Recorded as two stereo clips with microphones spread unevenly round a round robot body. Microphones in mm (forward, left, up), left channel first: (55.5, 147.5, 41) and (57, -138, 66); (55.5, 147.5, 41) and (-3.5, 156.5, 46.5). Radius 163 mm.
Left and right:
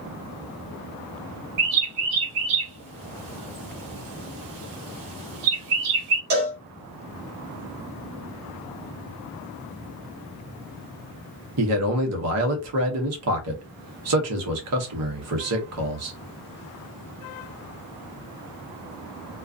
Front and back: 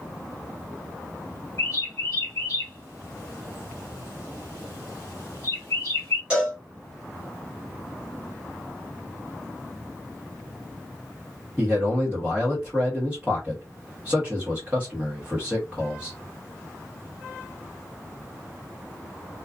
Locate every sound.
1.6 s a bird: 85° right, 0.8 m
6.3 s a cowbell: 120° right, 0.9 m
11.6 s a man speaking: 115° right, 0.9 m